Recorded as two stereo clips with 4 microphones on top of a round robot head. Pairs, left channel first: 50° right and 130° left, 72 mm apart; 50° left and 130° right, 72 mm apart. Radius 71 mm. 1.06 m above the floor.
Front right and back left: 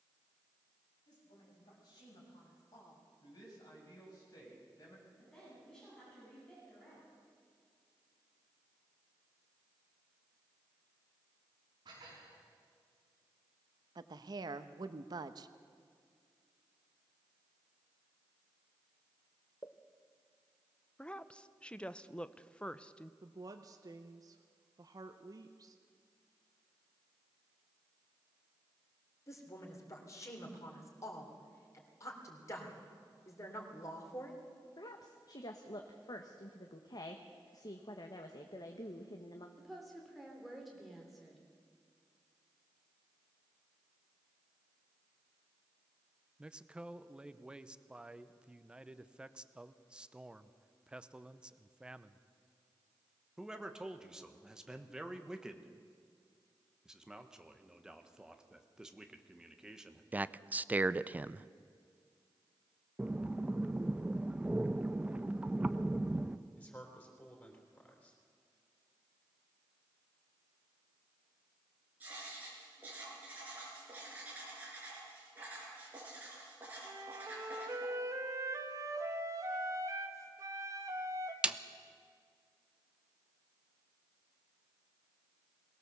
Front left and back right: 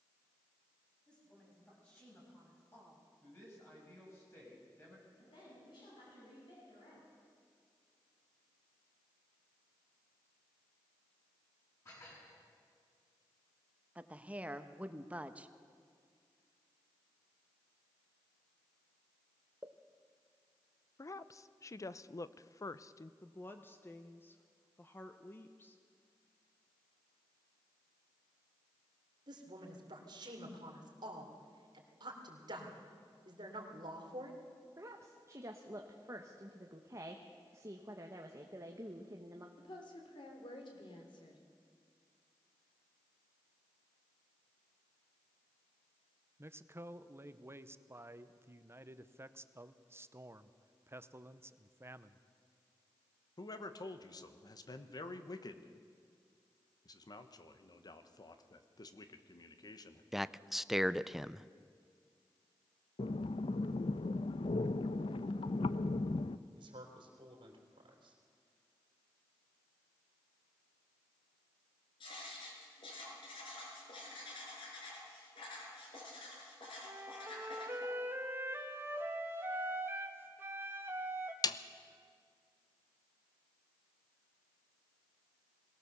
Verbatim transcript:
This will inflict shame upon us all. this ideal state, Democrats But then we shall have to refit the rest. But the hair wouldn't budge. Perhaps she just looked first into The blood stings, the heart leaps. This woman has brought shame upon us all, and ought to die. Is there not law for it? Perhaps she just looked first into the bouquet to see whether there was a billet doux hidden among. Suppose her prayer were to be answered. Mexico laid waste by the united effects of storm, pestilence, and famine. Whoever told you so has been very wicked. Missus Mountjoy no doubt thought that this wicked communication. Jack stared at him. His heart was full of enterprise.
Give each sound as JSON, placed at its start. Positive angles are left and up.
{"t": 1.1, "sound": "a woman speaking", "azimuth_deg": -25, "distance_m": 9.0}
{"t": 3.2, "sound": "a man speaking", "azimuth_deg": -10, "distance_m": 7.0}
{"t": 5.2, "sound": "a woman speaking", "azimuth_deg": 30, "distance_m": 9.0}
{"t": 11.8, "sound": "dishes clattering", "azimuth_deg": 100, "distance_m": 7.0}
{"t": 13.9, "sound": "a woman speaking", "azimuth_deg": 160, "distance_m": 0.8}
{"t": 19.6, "sound": "a pop", "azimuth_deg": -80, "distance_m": 0.8}
{"t": 21.0, "sound": "a woman speaking", "azimuth_deg": 20, "distance_m": 0.6}
{"t": 23.2, "sound": "a woman speaking", "azimuth_deg": 110, "distance_m": 0.9}
{"t": 29.3, "sound": "a woman speaking", "azimuth_deg": -100, "distance_m": 3.0}
{"t": 34.8, "sound": "a woman speaking", "azimuth_deg": -80, "distance_m": 1.2}
{"t": 39.6, "sound": "a woman speaking", "azimuth_deg": 40, "distance_m": 3.5}
{"t": 46.4, "sound": "a man speaking", "azimuth_deg": -160, "distance_m": 0.8}
{"t": 53.4, "sound": "a man speaking", "azimuth_deg": 50, "distance_m": 1.3}
{"t": 60.1, "sound": "a man speaking", "azimuth_deg": 150, "distance_m": 0.5}
{"t": 63.0, "sound": "breathing", "azimuth_deg": 55, "distance_m": 0.5}
{"t": 66.6, "sound": "a man speaking", "azimuth_deg": -120, "distance_m": 3.5}
{"t": 72.0, "sound": "writing", "azimuth_deg": 60, "distance_m": 5.5}
{"t": 76.8, "sound": "a flute", "azimuth_deg": 170, "distance_m": 1.6}
{"t": 81.4, "sound": "a snare drum", "azimuth_deg": 55, "distance_m": 0.8}